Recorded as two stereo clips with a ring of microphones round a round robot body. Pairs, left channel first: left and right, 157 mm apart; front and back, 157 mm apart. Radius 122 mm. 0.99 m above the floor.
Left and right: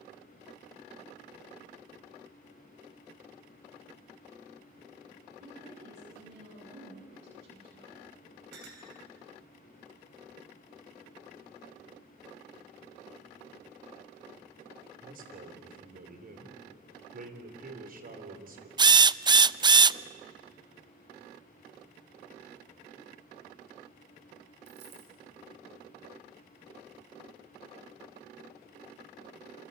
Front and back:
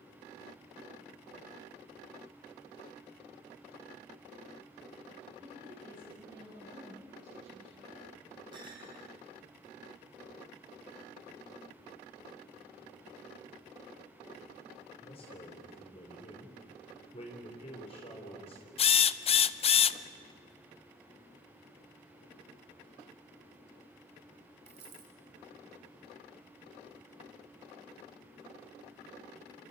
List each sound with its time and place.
5.4 s a woman speaking: 110° right, 8.5 m
8.5 s a clink: 110° right, 3.5 m
15.0 s a man speaking: 65° right, 3 m
18.8 s a drill: 35° right, 0.5 m
24.7 s a dropped coin: 135° right, 2.5 m